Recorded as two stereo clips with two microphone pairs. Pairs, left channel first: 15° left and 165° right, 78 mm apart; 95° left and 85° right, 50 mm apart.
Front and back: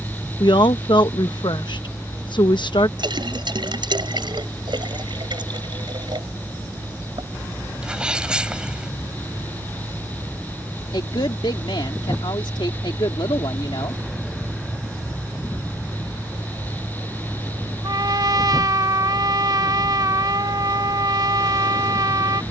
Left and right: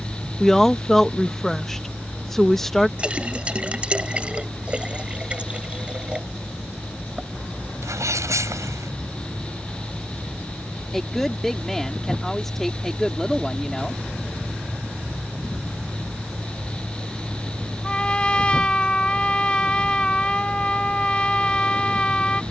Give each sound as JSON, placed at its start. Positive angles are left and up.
{"t": 0.4, "sound": "a woman speaking", "azimuth_deg": 10}
{"t": 3.0, "sound": "a splash", "azimuth_deg": -150}
{"t": 7.8, "sound": "a sneeze", "azimuth_deg": -85}
{"t": 10.9, "sound": "a woman speaking", "azimuth_deg": 10}
{"t": 17.8, "sound": "a trumpet", "azimuth_deg": 165}